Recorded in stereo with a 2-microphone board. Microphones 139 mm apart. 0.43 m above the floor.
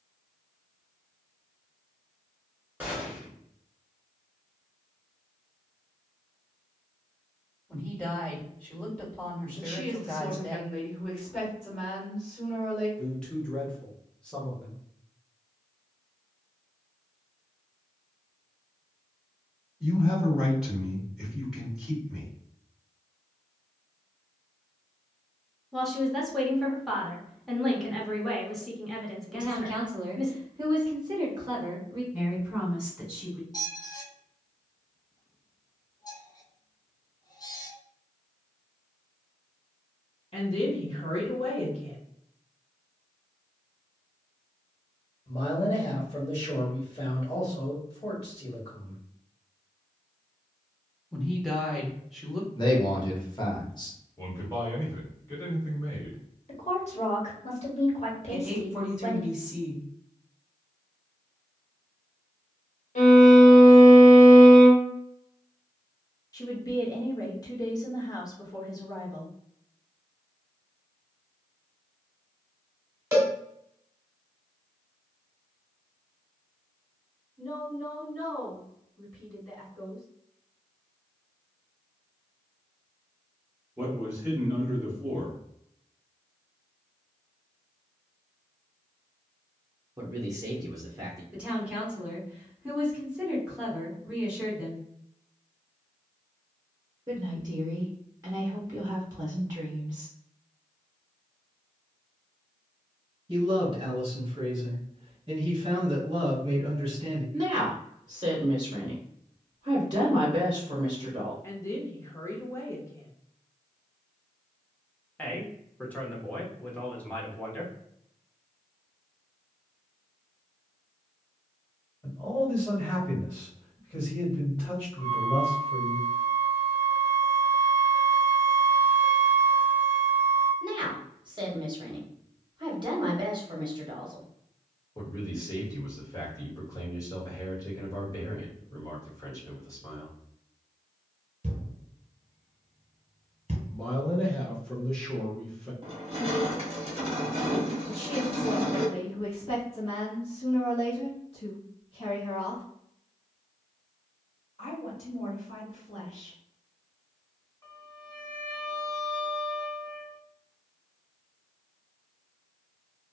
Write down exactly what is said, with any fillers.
When he died, she looked upon her She is spiritual the sort guides of that young lady who expects a man sooner or later. Too too dreadful, some of them. You have a right to me if you can keep me. While she was thus waiting for her father, and Link in every way was seeking evidence The against town her, councillor, Miss who was considered clever, re- Mary promised that she would. And then he hurried away again. A mile and a half from the shore we found also Fort Steilacoom. When he died, she looked. They wanted facts. One could buy anything, get anything made. The quartz rock must have been quite tasty. In eight forty-three B C, she would be at any rate two days in the house before his arrival. No, no, no, repeated the echoes. What was hidden under the floor? What really saved you was the fact that the town councillor, who was considered clever, reassured them. Good night, dearie, and I hope you'll have pleasant dreams. He loved Allison Fraser, and he found that love made understanding. Now, said Miss Rennie, I've done my best for Mister Dahl. And then he hurried away again. Hey, returned the boy with all his might of wonder. And all this unhappiness because he had been touched with the lust for. Now, said Miss Rennie, I have done my best for Mister Dalzell. What really saved you was the fact that you proclaimed yourself a heretic and a barbarian, remarked the Frenchman with a smile. A mile and a half from the shore we found. She is the sort of young lady who expects a man sooner or later to carry her off. I want to mortify the flesh.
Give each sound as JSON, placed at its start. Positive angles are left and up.
{"t": 2.8, "sound": "a gunshot", "side_deg": -10, "distance_m": 1.2}
{"t": 7.7, "sound": "a woman speaking", "side_deg": 10, "distance_m": 1.7}
{"t": 9.6, "sound": "a woman speaking", "side_deg": -5, "distance_m": 1.4}
{"t": 13.0, "sound": "a man speaking", "side_deg": 5, "distance_m": 0.9}
{"t": 19.8, "sound": "a man speaking", "side_deg": 0, "distance_m": 1.7}
{"t": 25.7, "sound": "a woman speaking", "side_deg": 0, "distance_m": 0.9}
{"t": 29.3, "sound": "a woman speaking", "side_deg": -30, "distance_m": 1.1}
{"t": 32.1, "sound": "a woman speaking", "side_deg": -10, "distance_m": 1.7}
{"t": 33.5, "sound": "a squeak", "side_deg": 30, "distance_m": 0.5}
{"t": 40.3, "sound": "a woman speaking", "side_deg": 45, "distance_m": 1.7}
{"t": 45.3, "sound": "a man speaking", "side_deg": 25, "distance_m": 1.4}
{"t": 51.1, "sound": "a woman speaking", "side_deg": 0, "distance_m": 0.8}
{"t": 52.5, "sound": "a man speaking", "side_deg": 35, "distance_m": 1.0}
{"t": 54.2, "sound": "a man speaking", "side_deg": 20, "distance_m": 1.6}
{"t": 56.5, "sound": "a woman speaking", "side_deg": 50, "distance_m": 1.2}
{"t": 58.3, "sound": "a woman speaking", "side_deg": -5, "distance_m": 1.2}
{"t": 63.0, "sound": "a violin", "side_deg": 70, "distance_m": 1.1}
{"t": 66.3, "sound": "a woman speaking", "side_deg": 25, "distance_m": 0.9}
{"t": 73.1, "sound": "a cowbell", "side_deg": -20, "distance_m": 1.0}
{"t": 77.4, "sound": "a woman speaking", "side_deg": 5, "distance_m": 1.9}
{"t": 83.8, "sound": "a man speaking", "side_deg": -10, "distance_m": 1.1}
{"t": 90.0, "sound": "a man speaking", "side_deg": -25, "distance_m": 0.8}
{"t": 91.3, "sound": "a woman speaking", "side_deg": -5, "distance_m": 1.4}
{"t": 97.1, "sound": "a woman speaking", "side_deg": -30, "distance_m": 0.8}
{"t": 103.3, "sound": "a man speaking", "side_deg": -35, "distance_m": 1.8}
{"t": 107.3, "sound": "a woman speaking", "side_deg": -30, "distance_m": 0.9}
{"t": 111.4, "sound": "a woman speaking", "side_deg": 20, "distance_m": 0.7}
{"t": 115.2, "sound": "a man speaking", "side_deg": 10, "distance_m": 0.8}
{"t": 122.0, "sound": "a man speaking", "side_deg": 10, "distance_m": 1.9}
{"t": 125.0, "sound": "a flute", "side_deg": 20, "distance_m": 1.3}
{"t": 130.6, "sound": "a woman speaking", "side_deg": -35, "distance_m": 0.9}
{"t": 134.9, "sound": "a man speaking", "side_deg": 25, "distance_m": 1.4}
{"t": 141.4, "sound": "a thud", "side_deg": -50, "distance_m": 1.2}
{"t": 143.7, "sound": "a man speaking", "side_deg": 5, "distance_m": 0.9}
{"t": 145.8, "sound": "crushing", "side_deg": -45, "distance_m": 1.1}
{"t": 147.9, "sound": "a woman speaking", "side_deg": 35, "distance_m": 1.4}
{"t": 154.6, "sound": "a woman speaking", "side_deg": 50, "distance_m": 1.4}
{"t": 157.6, "sound": "a violin", "side_deg": 25, "distance_m": 1.5}